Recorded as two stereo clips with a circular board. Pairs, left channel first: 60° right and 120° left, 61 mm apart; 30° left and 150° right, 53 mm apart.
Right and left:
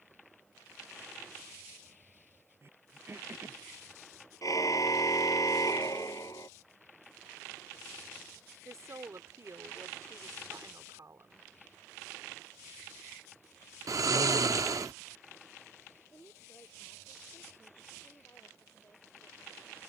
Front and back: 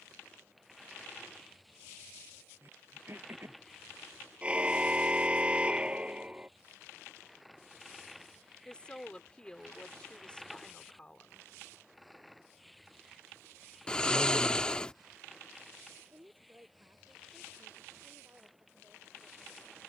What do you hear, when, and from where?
2.6 s throat clearing: 170° left
4.4 s a car horn: 80° right
8.7 s a woman speaking: 100° left
13.9 s snoring: 105° left
16.1 s a woman speaking: 100° right